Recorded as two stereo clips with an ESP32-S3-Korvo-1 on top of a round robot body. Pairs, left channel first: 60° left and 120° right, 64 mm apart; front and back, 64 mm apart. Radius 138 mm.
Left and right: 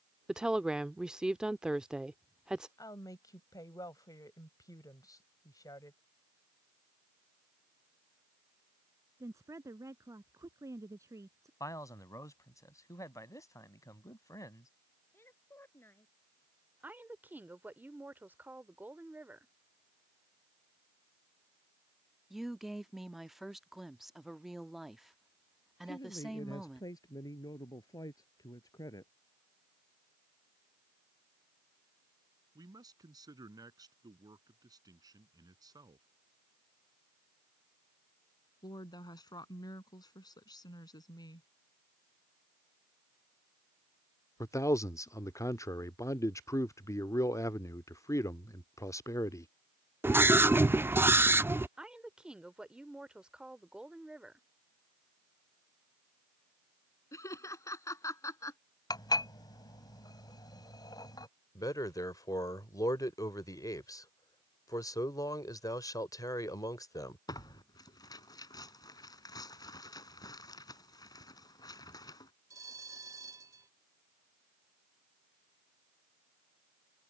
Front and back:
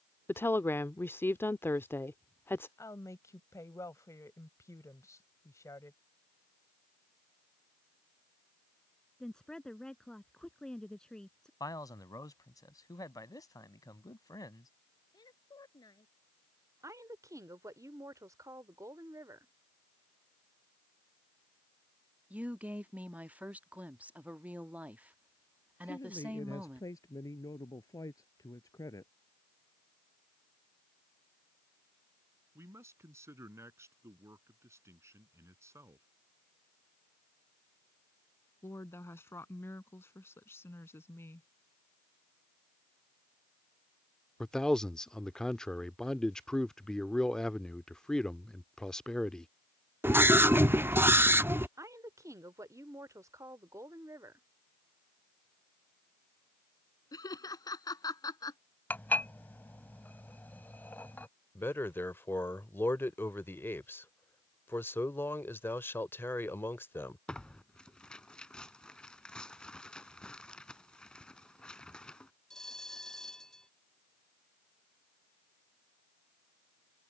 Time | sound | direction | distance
0.3 | a woman speaking | 45° right | ?
2.8 | a woman speaking | 40° left | ?
9.2 | a woman speaking | 75° right | ?
11.6 | a man speaking | 25° left | ?
15.1 | a woman speaking | 5° left | ?
16.8 | a woman speaking | 175° right | ?
22.3 | a woman speaking | 160° left | ?
25.8 | a man speaking | 35° left | ?
32.5 | a man speaking | 135° right | ?
38.6 | a woman speaking | 55° left | ?
44.4 | a man speaking | 80° left | ?
50.0 | a scream | 150° right | ?
51.8 | a woman speaking | 165° left | ?
57.1 | laughter | 20° left | ?
58.9 | dishes clattering | 65° left | ?
61.5 | a man speaking | 50° left | ?
67.3 | tearing paper | 80° left | ?
72.5 | a bell | 80° right | ?